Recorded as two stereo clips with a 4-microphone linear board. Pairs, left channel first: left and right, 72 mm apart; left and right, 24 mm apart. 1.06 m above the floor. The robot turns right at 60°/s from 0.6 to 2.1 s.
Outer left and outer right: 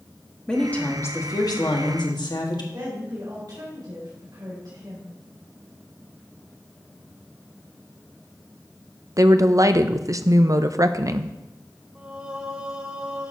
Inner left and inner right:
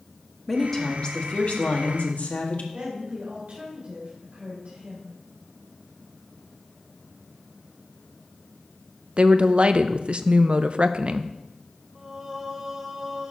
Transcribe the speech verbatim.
Many times the fierce lions and savage... Then the alternative occurred to him. They were delighted with this new mode of reckoning.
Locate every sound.
0.5 s a woman speaking: 10° left, 1.5 m; by 2.6 s 100° left, 1.5 m
2.7 s a woman speaking: 65° right (ahead or behind), 3.5 m
9.2 s a woman speaking: 50° right (ahead or behind), 0.6 m
11.9 s singing: 15° right (ahead or behind), 1.4 m